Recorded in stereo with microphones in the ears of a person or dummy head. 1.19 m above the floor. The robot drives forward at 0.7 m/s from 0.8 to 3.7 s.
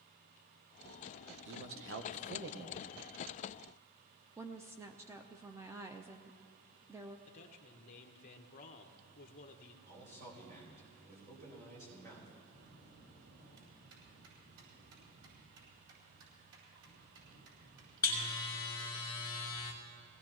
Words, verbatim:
We must help Finnegan. One was snatched out before my eyes, and there were... A Dutchman named Van Braam was one of the... All saw the act, with open eyes and mouth.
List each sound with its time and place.
1.4 s a man speaking: 60° right (ahead or behind), 1.1 m; by 2.8 s 50° right (ahead or behind), 1.3 m
4.4 s a woman speaking: 15° right (ahead or behind), 0.6 m
7.3 s a man speaking: 40° left (ahead or behind), 1.1 m
9.8 s a man speaking: 55° right (ahead or behind), 5 m
12.5 s a bell: 80° right, 6 m
18.0 s a buzzer: 15° left (ahead or behind), 2 m